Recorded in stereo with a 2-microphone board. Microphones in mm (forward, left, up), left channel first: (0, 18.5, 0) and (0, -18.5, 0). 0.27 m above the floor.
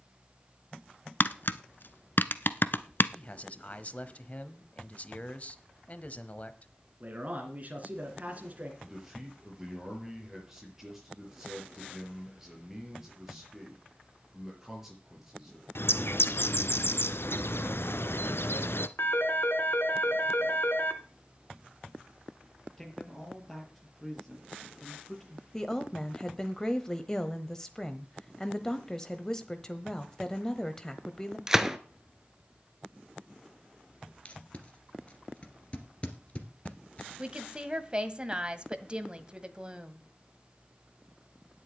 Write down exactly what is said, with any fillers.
He has his eyes left to him, and his ears, and his intellect. Later on, we shall see that a passing strength... The defeat of the army had suggested itself to him as a means of escape from the consequences of... Take them all back to prison and put... The old man had been gravely ill in the spring, and the doctors had whispered to Ralph that another attack would be... We could see her face and eyes, but dimly through the gloom.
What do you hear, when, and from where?
1.2 s tapping: 60° left (ahead or behind), 0.7 m
3.1 s a man speaking: 35° left (ahead or behind), 1.1 m
7.0 s a man speaking: 40° right (ahead or behind), 2.5 m
8.8 s a man speaking: 10° right (ahead or behind), 5.5 m
15.8 s a bird: 80° left, 0.8 m
19.0 s a phone ringing: 70° left (ahead or behind), 1.7 m
22.8 s a man speaking: 5° left (ahead or behind), 5 m
25.5 s a woman speaking: 15° left (ahead or behind), 1.0 m
31.5 s a gunshot: 15° right (ahead or behind), 1.0 m
34.2 s tape being pulled: 30° left (ahead or behind), 2 m
37.2 s a woman speaking: 25° right (ahead or behind), 1.5 m